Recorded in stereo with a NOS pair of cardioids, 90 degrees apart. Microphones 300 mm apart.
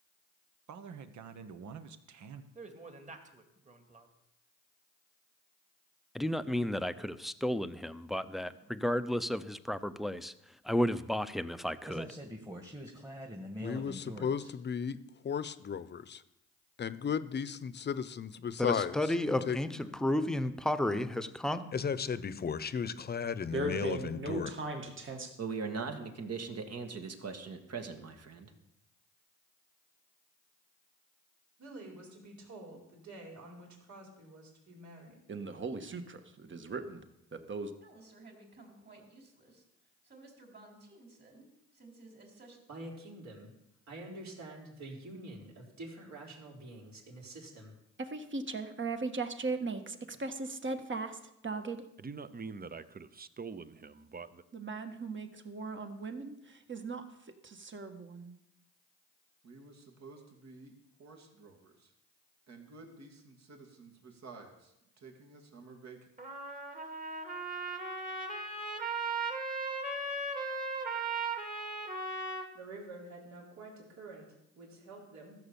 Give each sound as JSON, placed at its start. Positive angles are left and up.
{"t": 0.7, "sound": "a man speaking", "azimuth_deg": -70, "distance_m": 1.3}
{"t": 2.5, "sound": "a man speaking", "azimuth_deg": -25, "distance_m": 2.0}
{"t": 6.2, "sound": "a man speaking", "azimuth_deg": 0, "distance_m": 0.7}
{"t": 11.8, "sound": "a man speaking", "azimuth_deg": -10, "distance_m": 1.7}
{"t": 13.6, "sound": "a man speaking", "azimuth_deg": 35, "distance_m": 0.8}
{"t": 18.6, "sound": "a man speaking", "azimuth_deg": 0, "distance_m": 1.0}
{"t": 21.7, "sound": "a man speaking", "azimuth_deg": 30, "distance_m": 0.9}
{"t": 23.5, "sound": "a man speaking", "azimuth_deg": -40, "distance_m": 2.5}
{"t": 25.4, "sound": "a man speaking", "azimuth_deg": -55, "distance_m": 2.0}
{"t": 31.6, "sound": "a woman speaking", "azimuth_deg": -70, "distance_m": 4.5}
{"t": 35.3, "sound": "a man speaking", "azimuth_deg": -40, "distance_m": 1.5}
{"t": 37.8, "sound": "a woman speaking", "azimuth_deg": -35, "distance_m": 4.5}
{"t": 42.7, "sound": "a man speaking", "azimuth_deg": -65, "distance_m": 4.5}
{"t": 48.0, "sound": "a woman speaking", "azimuth_deg": -40, "distance_m": 1.5}
{"t": 52.0, "sound": "a man speaking", "azimuth_deg": -30, "distance_m": 0.8}
{"t": 54.5, "sound": "a woman speaking", "azimuth_deg": -40, "distance_m": 1.7}
{"t": 59.4, "sound": "a man speaking", "azimuth_deg": -60, "distance_m": 3.0}
{"t": 66.2, "sound": "a trumpet", "azimuth_deg": -30, "distance_m": 2.0}
{"t": 72.5, "sound": "a woman speaking", "azimuth_deg": -70, "distance_m": 3.5}